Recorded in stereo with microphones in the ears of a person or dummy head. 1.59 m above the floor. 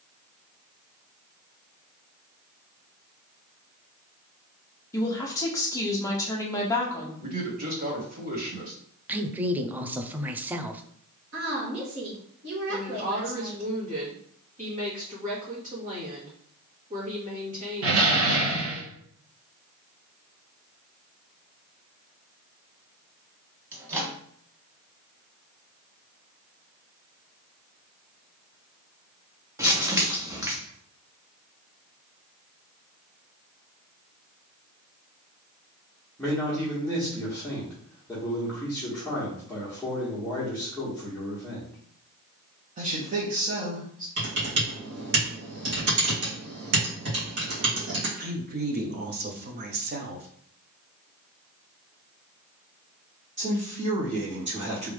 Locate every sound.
4.9 s a woman speaking: 20° left (ahead or behind), 0.9 m
7.2 s a man speaking: 45° right (ahead or behind), 1.5 m
9.1 s a woman speaking: 5° right (ahead or behind), 0.5 m
11.3 s a woman speaking: 75° right (ahead or behind), 1.5 m
12.7 s a woman speaking: 40° right (ahead or behind), 1.9 m
17.8 s a door slam: 75° right (ahead or behind), 1.2 m
23.7 s a microwave: 15° right (ahead or behind), 1.0 m
29.6 s crumpling: 15° right (ahead or behind), 0.9 m
36.2 s a man speaking: 5° left (ahead or behind), 1.4 m
42.8 s a man speaking: 40° right (ahead or behind), 1.0 m
44.2 s typing on a keyboard: 60° right (ahead or behind), 1.9 m
48.2 s a woman speaking: 45° right (ahead or behind), 0.8 m
53.4 s a man speaking: 30° right (ahead or behind), 1.9 m